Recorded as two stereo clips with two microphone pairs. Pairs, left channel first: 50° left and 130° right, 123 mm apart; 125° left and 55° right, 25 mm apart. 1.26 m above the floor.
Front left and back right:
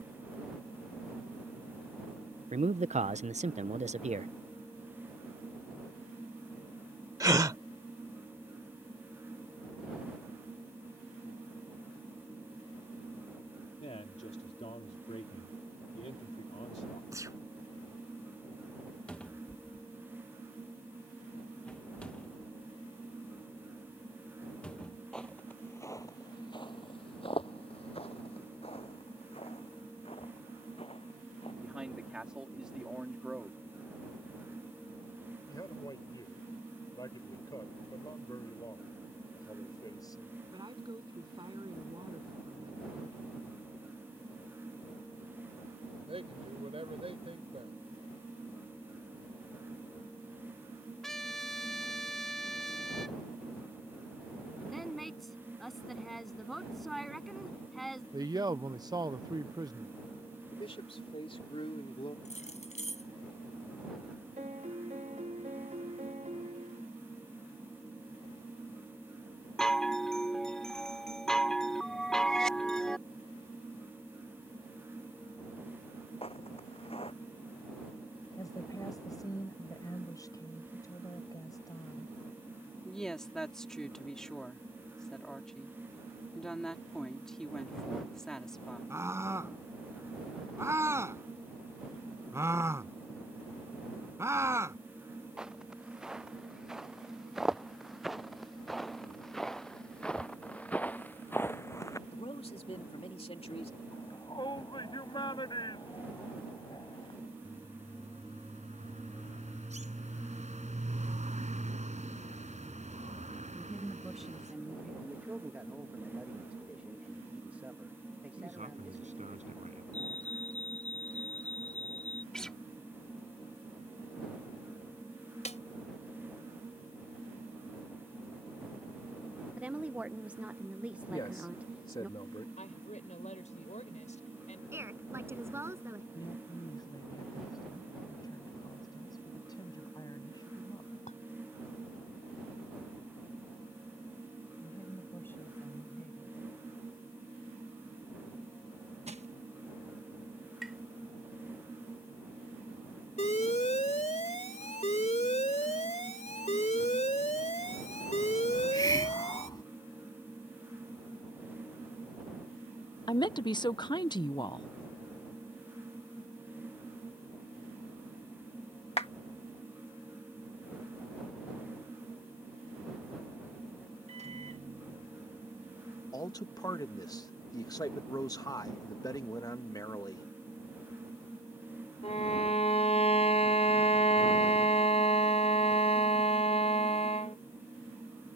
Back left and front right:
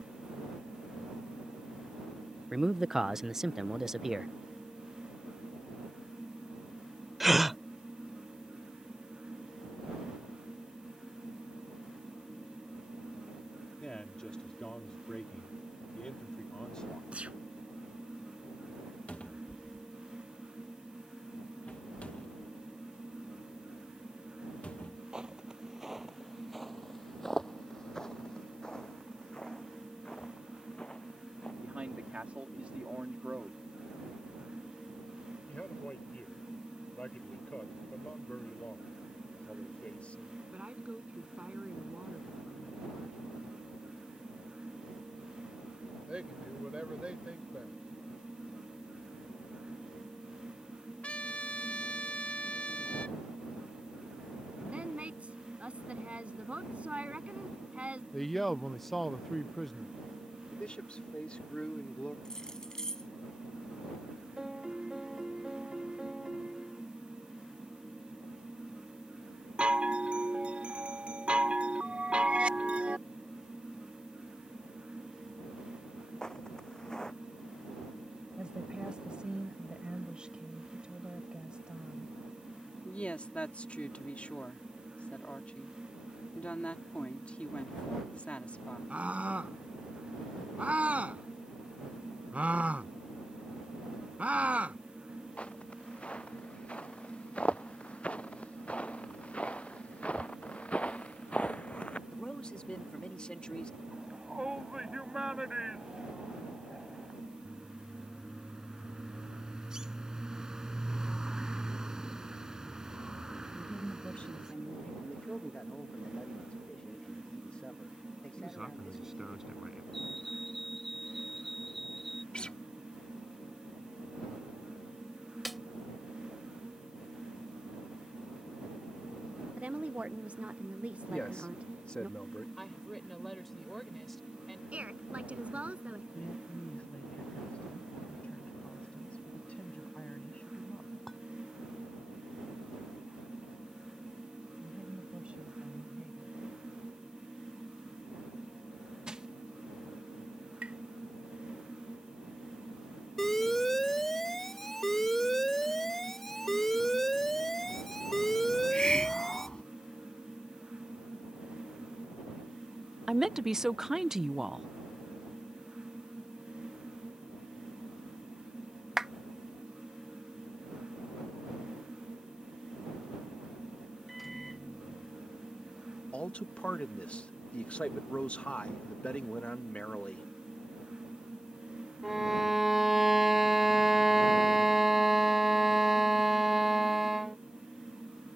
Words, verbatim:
Remove the cause and the symptom will disappear. And just as dawn was breaking, the infantry onslaught. Behind the castle is the Orange Grove. He had a white beard, raggedly cut, but not very long. Another face. But I'd go through fire and water. They can do whatever they think best. Then, mates, us that has the votes, I reckon, has... They yelled when they saw the three prisoners. The bishop's face grew and glowed. As they passed the scene of the ambush came, he told her of Gaston. Yes, that's true to be sure, said Archie. And on that point he went forth satisfied. Ah! Ah! Ah! Ah! The rose has been for many centuries. Oh, the humanities! We hid in the bushes and we when the children got home from the nutting expedition and eaten supper, they sat around listening. But Emily Wharton was not in the least like yes, her aunt. Said no. Melbert. I have written a letter to the organist, and Eric liked it as well as Zoe. I meant to be so kind to you all. All took part in this. The excitement rose high, and the betting went on merrily.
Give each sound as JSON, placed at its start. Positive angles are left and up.
{"t": 2.5, "sound": "a man speaking", "azimuth_deg": -125}
{"t": 7.2, "sound": "a gasp", "azimuth_deg": -140}
{"t": 13.8, "sound": "a man speaking", "azimuth_deg": 75}
{"t": 17.1, "sound": "a gunshot", "azimuth_deg": -70}
{"t": 19.1, "sound": "a cupboard door", "azimuth_deg": 130}
{"t": 25.1, "sound": "footsteps", "azimuth_deg": -30}
{"t": 31.6, "sound": "a man speaking", "azimuth_deg": -50}
{"t": 35.5, "sound": "a man speaking", "azimuth_deg": 105}
{"t": 40.5, "sound": "a woman speaking", "azimuth_deg": -80}
{"t": 46.1, "sound": "a man speaking", "azimuth_deg": -95}
{"t": 51.0, "sound": "a trumpet", "azimuth_deg": 135}
{"t": 54.6, "sound": "a woman speaking", "azimuth_deg": -40}
{"t": 58.1, "sound": "a man speaking", "azimuth_deg": -160}
{"t": 60.5, "sound": "a man speaking", "azimuth_deg": 90}
{"t": 62.2, "sound": "keys jangling", "azimuth_deg": 65}
{"t": 64.4, "sound": "a piano", "azimuth_deg": -120}
{"t": 69.6, "sound": "a chime", "azimuth_deg": -35}
{"t": 76.2, "sound": "footsteps", "azimuth_deg": 75}
{"t": 78.4, "sound": "a woman speaking", "azimuth_deg": -10}
{"t": 82.8, "sound": "a woman speaking", "azimuth_deg": 135}
{"t": 88.9, "sound": "a scream", "azimuth_deg": -65}
{"t": 95.4, "sound": "footsteps", "azimuth_deg": 145}
{"t": 102.1, "sound": "a man speaking", "azimuth_deg": 85}
{"t": 103.9, "sound": "a shout", "azimuth_deg": 0}
{"t": 107.5, "sound": "a bird", "azimuth_deg": -115}
{"t": 113.5, "sound": "a woman speaking", "azimuth_deg": 140}
{"t": 115.0, "sound": "a man speaking", "azimuth_deg": 155}
{"t": 118.4, "sound": "a man speaking", "azimuth_deg": -125}
{"t": 119.9, "sound": "a fire alarm", "azimuth_deg": 45}
{"t": 122.3, "sound": "a guitar", "azimuth_deg": 135}
{"t": 125.5, "sound": "a snare drum", "azimuth_deg": 35}
{"t": 129.6, "sound": "a woman speaking", "azimuth_deg": -50}
{"t": 131.1, "sound": "a man speaking", "azimuth_deg": 100}
{"t": 132.6, "sound": "a woman speaking", "azimuth_deg": 45}
{"t": 134.7, "sound": "a woman speaking", "azimuth_deg": -60}
{"t": 136.1, "sound": "a woman speaking", "azimuth_deg": 105}
{"t": 141.1, "sound": "a clink", "azimuth_deg": 40}
{"t": 144.6, "sound": "a woman speaking", "azimuth_deg": -20}
{"t": 149.1, "sound": "crushing", "azimuth_deg": -110}
{"t": 150.6, "sound": "tapping", "azimuth_deg": -40}
{"t": 153.2, "sound": "an alarm", "azimuth_deg": 50}
{"t": 158.5, "sound": "a hiss", "azimuth_deg": 95}
{"t": 163.1, "sound": "a woman speaking", "azimuth_deg": 10}
{"t": 169.0, "sound": "a clap", "azimuth_deg": 20}
{"t": 174.1, "sound": "a microwave", "azimuth_deg": -145}
{"t": 176.1, "sound": "a man speaking", "azimuth_deg": 110}
{"t": 182.0, "sound": "a violin", "azimuth_deg": 25}